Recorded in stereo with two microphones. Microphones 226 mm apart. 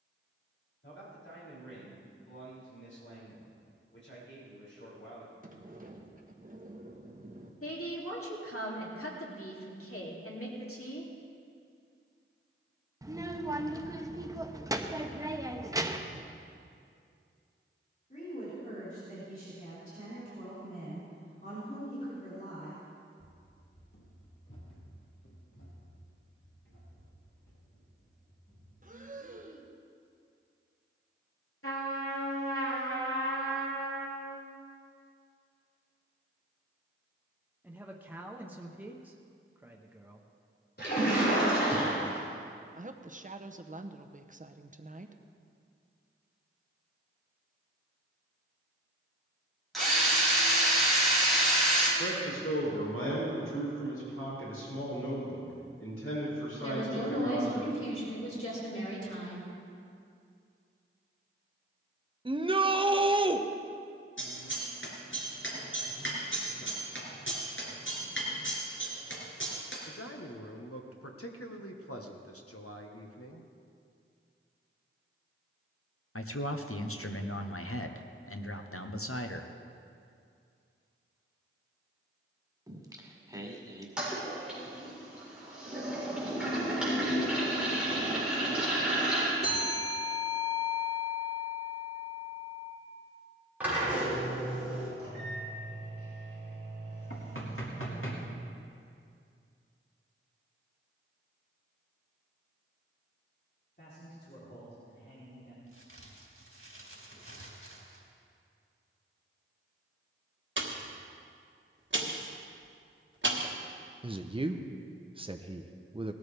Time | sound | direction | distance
0.8 | a man speaking | 60° left (ahead or behind) | 6.5 m
5.4 | a sliding door | 40° right (ahead or behind) | 1.3 m
7.6 | a woman speaking | 75° left (ahead or behind) | 3 m
13.0 | a child speaking | 15° right (ahead or behind) | 0.8 m
18.1 | a woman speaking | 40° left (ahead or behind) | 4.5 m
23.2 | running footsteps | 30° left (ahead or behind) | 2.5 m
28.8 | breathing | 35° right (ahead or behind) | 0.9 m
31.6 | a trumpet | 75° left (ahead or behind) | 4.5 m
37.6 | a man speaking | 10° right (ahead or behind) | 0.9 m
40.8 | a splash | 50° left (ahead or behind) | 4.5 m
42.8 | a woman speaking | 35° right (ahead or behind) | 0.8 m
49.7 | a drill | centre (ahead or behind) | 4.5 m
52.0 | a man speaking | 80° left | 6.5 m
56.6 | a woman speaking | 75° left (ahead or behind) | 5.5 m
62.2 | a shout | 25° right (ahead or behind) | 0.8 m
64.2 | scissors | 65° left (ahead or behind) | 3.5 m
69.9 | a man speaking | 85° left | 1.3 m
76.2 | a man speaking | 75° left (ahead or behind) | 0.9 m
82.7 | singing | 15° right (ahead or behind) | 1.8 m
84.0 | a toilet flushing | 5° right (ahead or behind) | 4 m
89.4 | a bell | 80° left | 3.5 m
93.6 | a drill | 5° right (ahead or behind) | 5.5 m
95.0 | a microwave | 80° left | 5.5 m
97.1 | knocking | 65° left (ahead or behind) | 2.5 m
103.8 | a man speaking | 45° left (ahead or behind) | 3.5 m
105.7 | a crack | 80° right | 4 m
110.6 | a pop | 55° right (ahead or behind) | 1.4 m
114.0 | a man speaking | 25° right (ahead or behind) | 0.7 m